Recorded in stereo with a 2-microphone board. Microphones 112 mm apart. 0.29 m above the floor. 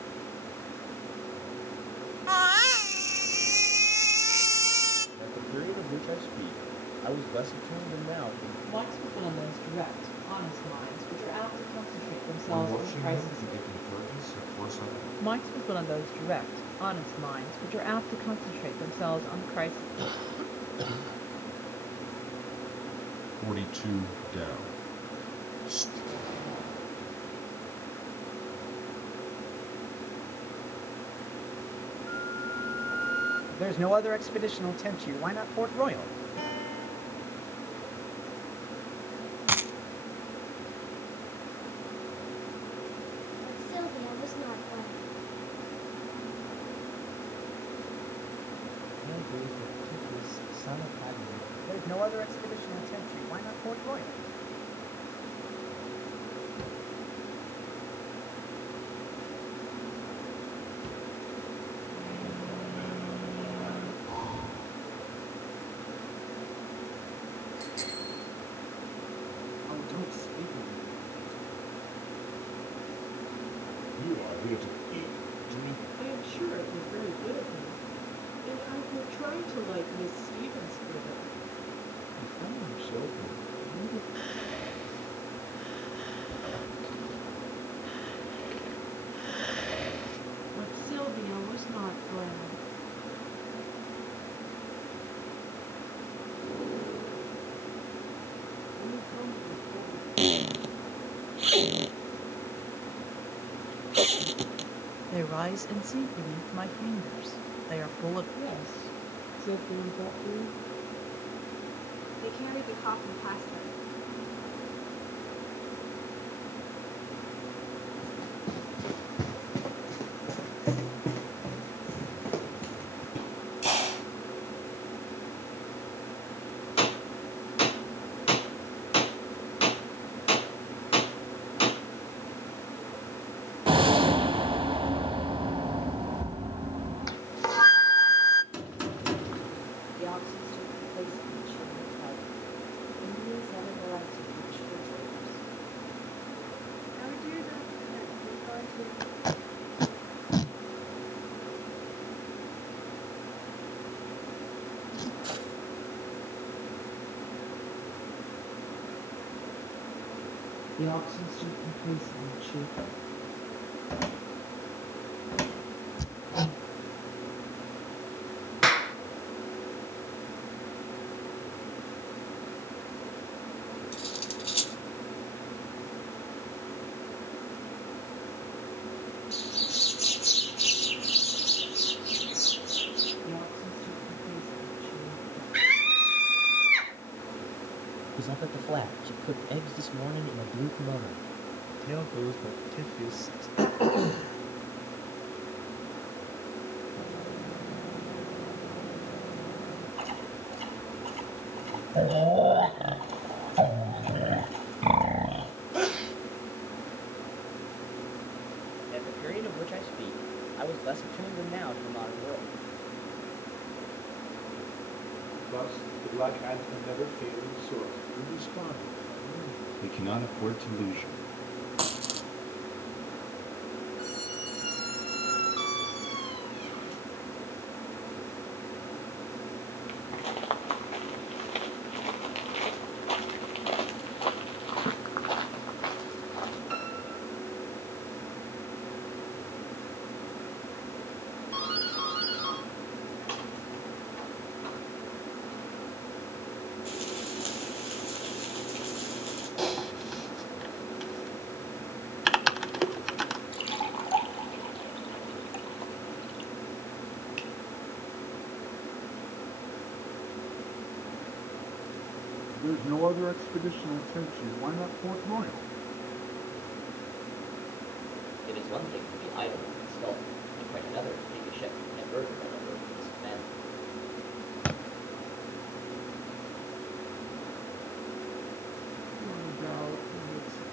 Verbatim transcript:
At the period of which I speak, I was less attuned than now. Walks with one of those direct, honest minds which are apt to concentrate themselves on crisis. Marx was one of those direct, honest minds which are apt to concentrate themselves on crisis. Forty-two down. If there's no other expedition will tempt you, why not Port Royal? Sylvia was not one. There's no other expedition will tempt you, why not Port Royal? Don't speak of it. You are here to eat, drink. I am sure it was very good of him, and I will try to like Miss Stevens further. He found himself in a beautiful... But Sylvia was not glad. When he comes with over... They rise and sink beneath my fingers. They are full of... Yes. Except there's that food. They carried the coffin past her. The oxen stood complacent in Chimney's hut. Indians never molested British fur traders. Our dear Doctor Kent has gone to... The oxen stood complacent in Chimney. Was up at the flat. She cooked eggs this morning in a blue kimono. The tale goes that Tiffy's... At the period of which I speak, I was less attuned than now to the modern world. Thus, the black ant can never fail in source. We responded by learning. We cannot afford to lose you. There's no other expedition will tempt you. Why not Port Royal? It is one thing to be idle and skulk, and quite another to take a ship and murder a number of innocent men. No doubt, and it's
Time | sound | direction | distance
2.3 | a baby crying | 25° right (ahead or behind) | 0.8 m
5.2 | a man speaking | 40° right (ahead or behind) | 1.6 m
8.7 | a woman speaking | 25° left (ahead or behind) | 7.5 m
12.5 | a man speaking | 35° left (ahead or behind) | 3 m
15.2 | a woman speaking | 15° left (ahead or behind) | 1.0 m
20.0 | a cough | 40° right (ahead or behind) | 1.9 m
23.4 | a man speaking | 5° right (ahead or behind) | 2 m
25.9 | an explosion | 35° left (ahead or behind) | 5.5 m
32.1 | a flute | 20° left (ahead or behind) | 2 m
33.5 | a man speaking | 5° left (ahead or behind) | 1.0 m
36.4 | a guitar | 85° left | 6.5 m
39.5 | a dropped coin | 20° right (ahead or behind) | 0.6 m
43.4 | a woman speaking | 40° left (ahead or behind) | 2.5 m
48.9 | a man speaking | 45° right (ahead or behind) | 1.9 m
51.6 | a man speaking | 25° left (ahead or behind) | 1.1 m
56.6 | a drawer | 55° right (ahead or behind) | 2.5 m
61.9 | a microwave | 10° left (ahead or behind) | 5 m
64.0 | breathing | 40° left (ahead or behind) | 6 m
67.6 | a bicycle bell | 30° left (ahead or behind) | 7 m
69.7 | a man speaking | 65° right (ahead or behind) | 2.5 m
74.0 | a man speaking | 70° left (ahead or behind) | 5.5 m
76.0 | a woman speaking | centre (ahead or behind) | 7.5 m
82.2 | a man speaking | 70° left (ahead or behind) | 4.5 m
84.2 | whispering | 5° left (ahead or behind) | 0.9 m
90.5 | a woman speaking | 15° right (ahead or behind) | 2.5 m
96.3 | laughter | 50° left (ahead or behind) | 4.5 m
98.8 | a man speaking | 70° left (ahead or behind) | 7 m
100.2 | a squeak | 75° right (ahead or behind) | 0.7 m
105.1 | a woman speaking | centre (ahead or behind) | 0.9 m
108.4 | a woman speaking | 65° left (ahead or behind) | 4 m
112.2 | a woman speaking | 40° left (ahead or behind) | 3 m
118.0 | running footsteps | 45° left (ahead or behind) | 4 m
123.1 | a crack | 75° left (ahead or behind) | 7 m
126.8 | a gunshot | 60° left (ahead or behind) | 2.5 m
133.7 | a whoosh | 50° right (ahead or behind) | 0.6 m
137.1 | a flute | 35° left (ahead or behind) | 0.7 m
138.5 | a gunshot | 10° right (ahead or behind) | 3.5 m
140.0 | a woman speaking | 15° left (ahead or behind) | 8.5 m
147.0 | a woman speaking | 10° right (ahead or behind) | 4 m
149.0 | tape being pulled | 35° left (ahead or behind) | 1.1 m
155.2 | a gunshot | 45° right (ahead or behind) | 2 m
160.8 | a woman speaking | 70° left (ahead or behind) | 3.5 m
162.8 | a cupboard door | 25° left (ahead or behind) | 2 m
166.0 | hammering | 30° left (ahead or behind) | 1.0 m
168.6 | a clap | 5° left (ahead or behind) | 3 m
173.9 | cutlery clinking | 60° left (ahead or behind) | 1.7 m
179.3 | a bird | 70° left (ahead or behind) | 1.1 m
183.2 | a woman speaking | 15° left (ahead or behind) | 6 m
185.5 | a scream | 5° right (ahead or behind) | 5 m
188.2 | a man speaking | 45° right (ahead or behind) | 1.5 m
191.7 | a man speaking | centre (ahead or behind) | 1.7 m
193.6 | throat clearing | 65° left (ahead or behind) | 4 m
197.0 | a microwave | 75° left (ahead or behind) | 5 m
200.0 | chewing | 65° right (ahead or behind) | 3 m
205.7 | a sneeze | 10° right (ahead or behind) | 1.3 m
208.9 | a man speaking | 10° left (ahead or behind) | 1.1 m
215.5 | a man speaking | 10° left (ahead or behind) | 8.5 m
218.1 | a man speaking | 50° left (ahead or behind) | 3 m
219.8 | a man speaking | 60° left (ahead or behind) | 2 m
221.8 | a dropped coin | 60° right (ahead or behind) | 1.4 m
224.0 | a squeak | 60° left (ahead or behind) | 1.0 m
229.9 | footsteps | 65° left (ahead or behind) | 2.5 m
236.7 | a piano | 5° left (ahead or behind) | 7 m
241.5 | a doorbell | 20° left (ahead or behind) | 8 m
246.8 | frying | 60° left (ahead or behind) | 4.5 m
249.6 | typing on a keyboard | centre (ahead or behind) | 1.3 m
253.5 | a splash | 55° left (ahead or behind) | 1.5 m
257.4 | a finger snap | 10° right (ahead or behind) | 4.5 m
262.5 | a man speaking | 25° right (ahead or behind) | 1.7 m
268.5 | a man speaking | 10° left (ahead or behind) | 8.5 m
274.6 | a thud | 10° left (ahead or behind) | 0.6 m
279.2 | a woman speaking | 25° right (ahead or behind) | 3.5 m